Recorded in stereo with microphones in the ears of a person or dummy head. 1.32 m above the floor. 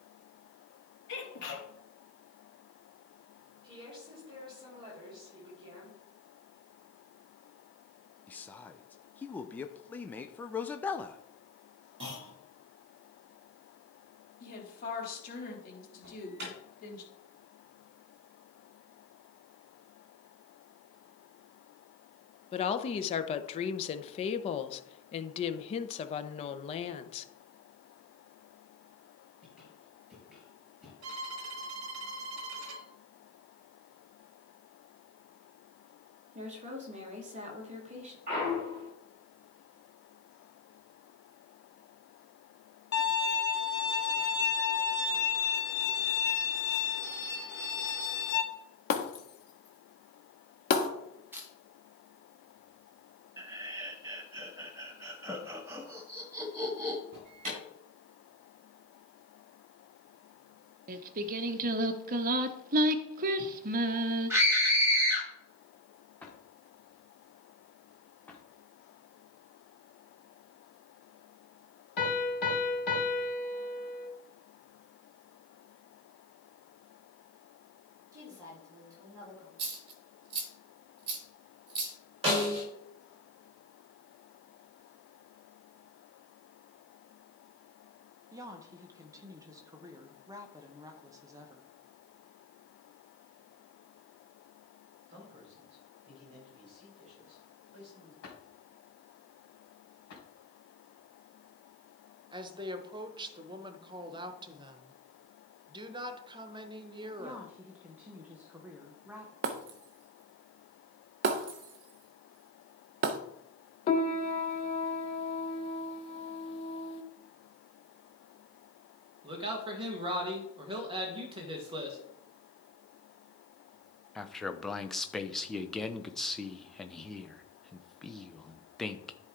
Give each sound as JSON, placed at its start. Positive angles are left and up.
{"t": 1.1, "sound": "a sneeze", "side_deg": 70, "distance_m": 2.5}
{"t": 3.6, "sound": "a woman speaking", "side_deg": -25, "distance_m": 4.0}
{"t": 8.3, "sound": "a man speaking", "side_deg": 15, "distance_m": 0.5}
{"t": 12.0, "sound": "a clunk", "side_deg": -30, "distance_m": 3.0}
{"t": 14.4, "sound": "a woman speaking", "side_deg": 50, "distance_m": 3.0}
{"t": 16.0, "sound": "an alarm", "side_deg": -55, "distance_m": 2.5}
{"t": 22.5, "sound": "a woman speaking", "side_deg": 35, "distance_m": 0.7}
{"t": 29.4, "sound": "a squeak", "side_deg": 0, "distance_m": 4.0}
{"t": 31.0, "sound": "a violin", "side_deg": -75, "distance_m": 1.2}
{"t": 36.4, "sound": "a woman speaking", "side_deg": -35, "distance_m": 1.8}
{"t": 38.3, "sound": "a clunk", "side_deg": -40, "distance_m": 4.5}
{"t": 42.9, "sound": "a violin", "side_deg": 60, "distance_m": 1.4}
{"t": 48.9, "sound": "breaking glass", "side_deg": 55, "distance_m": 1.3}
{"t": 51.3, "sound": "a camera shutter", "side_deg": -10, "distance_m": 1.1}
{"t": 53.4, "sound": "laughter", "side_deg": -15, "distance_m": 1.3}
{"t": 57.1, "sound": "an alarm", "side_deg": -45, "distance_m": 4.0}
{"t": 60.9, "sound": "singing", "side_deg": -45, "distance_m": 0.6}
{"t": 64.3, "sound": "a scream", "side_deg": -10, "distance_m": 3.5}
{"t": 66.2, "sound": "a drawer", "side_deg": 10, "distance_m": 1.2}
{"t": 72.0, "sound": "a piano", "side_deg": 50, "distance_m": 3.0}
{"t": 78.1, "sound": "a woman speaking", "side_deg": -15, "distance_m": 3.0}
{"t": 79.6, "sound": "a dropped coin", "side_deg": -30, "distance_m": 1.0}
{"t": 82.2, "sound": "a snare drum", "side_deg": -30, "distance_m": 4.0}
{"t": 88.3, "sound": "a woman speaking", "side_deg": -15, "distance_m": 0.7}
{"t": 95.1, "sound": "a man speaking", "side_deg": -35, "distance_m": 5.0}
{"t": 98.2, "sound": "a drawer", "side_deg": 65, "distance_m": 2.5}
{"t": 102.3, "sound": "a woman speaking", "side_deg": -25, "distance_m": 0.9}
{"t": 107.2, "sound": "a woman speaking", "side_deg": -5, "distance_m": 0.9}
{"t": 109.4, "sound": "breaking glass", "side_deg": -50, "distance_m": 0.5}
{"t": 113.9, "sound": "a piano", "side_deg": 35, "distance_m": 0.8}
{"t": 119.2, "sound": "a man speaking", "side_deg": -25, "distance_m": 1.3}
{"t": 124.2, "sound": "a man speaking", "side_deg": 5, "distance_m": 0.6}